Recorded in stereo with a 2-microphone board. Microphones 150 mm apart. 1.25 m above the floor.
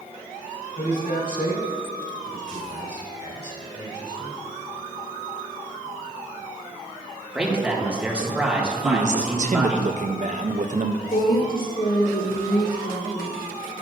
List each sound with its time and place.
0.8 s a man speaking: 80° left, 3 m
7.3 s a man speaking: 5° right (ahead or behind), 1.7 m
8.8 s a man speaking: 55° right (ahead or behind), 0.5 m
11.1 s a woman speaking: 75° left (ahead or behind), 1.3 m